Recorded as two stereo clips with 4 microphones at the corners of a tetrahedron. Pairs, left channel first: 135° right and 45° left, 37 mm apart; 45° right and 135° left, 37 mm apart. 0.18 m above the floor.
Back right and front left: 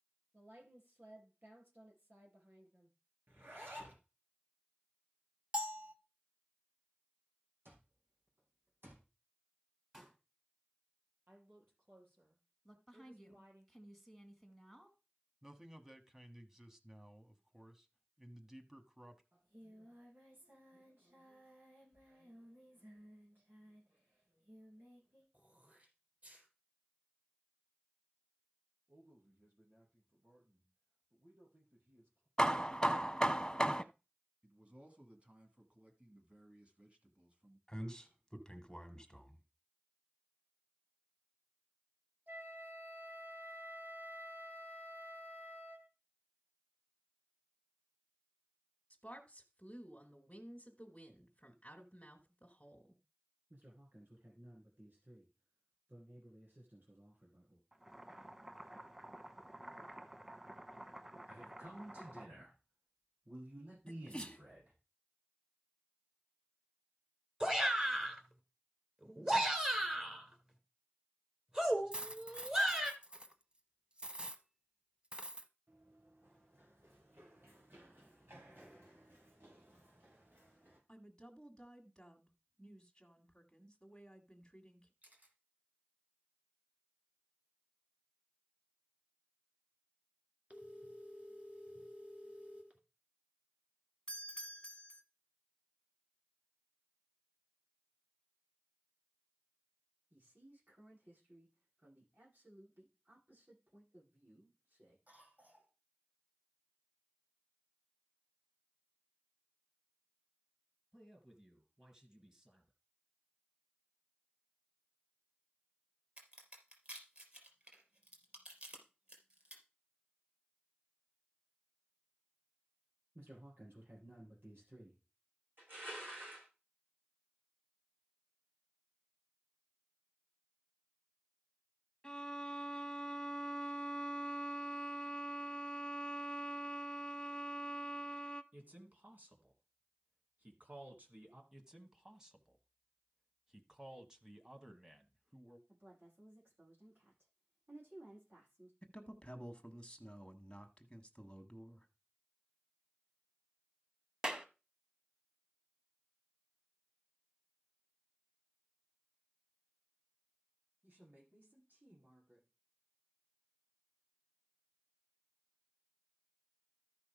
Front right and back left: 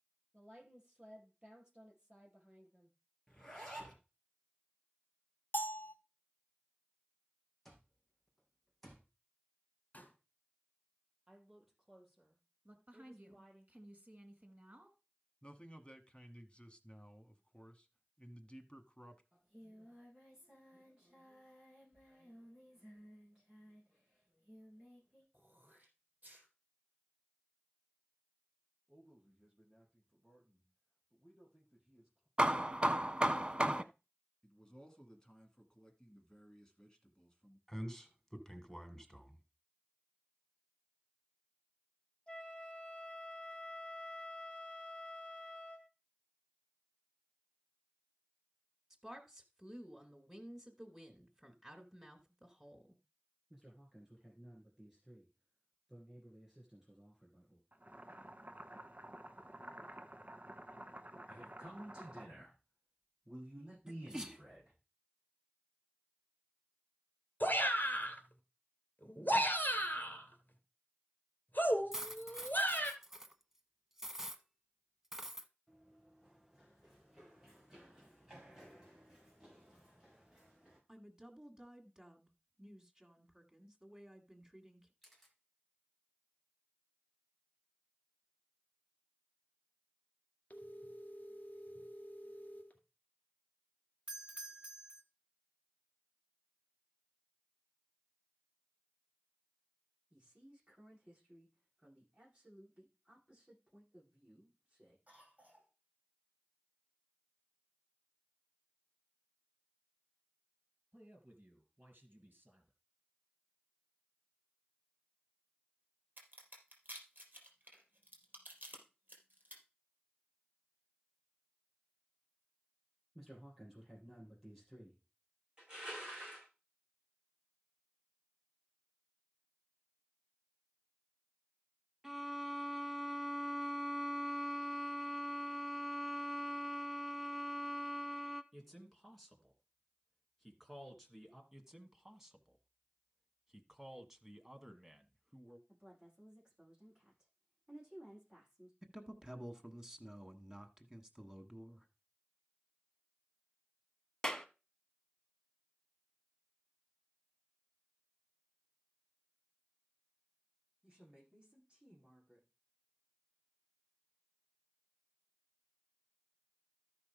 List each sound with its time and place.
0.3 s a woman speaking: 65° left, 4.5 m
3.3 s a zipper: 35° left, 4 m
5.5 s a bell: 15° right, 0.9 m
7.7 s an alarm clock: 40° left, 4 m
9.9 s a pop: 30° right, 2 m
11.3 s a woman speaking: 50° left, 6 m
12.7 s a woman speaking: 140° left, 2.0 m
15.4 s a man speaking: 20° right, 1.1 m
19.3 s singing: 60° left, 6.5 m
25.3 s throat clearing: 90° left, 4 m
28.9 s a man speaking: 60° left, 5.5 m
32.4 s hammering: 165° left, 0.5 m
34.4 s a man speaking: 15° left, 1.9 m
37.7 s a man speaking: 100° right, 1.4 m
42.3 s a flute: 20° left, 1.4 m
48.9 s a woman speaking: 150° right, 1.4 m
53.5 s a man speaking: 55° left, 2.5 m
57.7 s boiling: 120° left, 0.9 m
61.3 s a man speaking: 70° left, 7 m
63.9 s a sneeze: straight behind, 1.1 m
67.4 s a shout: 15° right, 2 m
71.9 s cutlery clinking: 65° left, 0.7 m
75.7 s running footsteps: 50° left, 4 m; by 80.8 s 60° left, 7.5 m
80.9 s a woman speaking: straight behind, 1.6 m
85.0 s a camera shutter: 35° left, 2 m
90.5 s a phone ringing: straight ahead, 1.9 m
94.1 s a doorbell: 170° left, 2.0 m
100.1 s a man speaking: 70° left, 9.5 m
105.1 s a cough: 80° left, 8.5 m
110.9 s a man speaking: 110° left, 2.5 m
116.2 s a crack: 95° left, 3.5 m
123.2 s a man speaking: 50° left, 4.5 m
125.6 s crushing: 65° left, 6.5 m
132.0 s a violin: 160° right, 0.6 m
138.5 s a man speaking: 40° left, 2.5 m
141.5 s a man speaking: 75° left, 1.0 m
145.7 s a woman speaking: 65° left, 9.5 m
148.8 s a man speaking: 170° right, 1.1 m
154.2 s a clap: 5° left, 0.9 m
160.8 s a woman speaking: 70° left, 8 m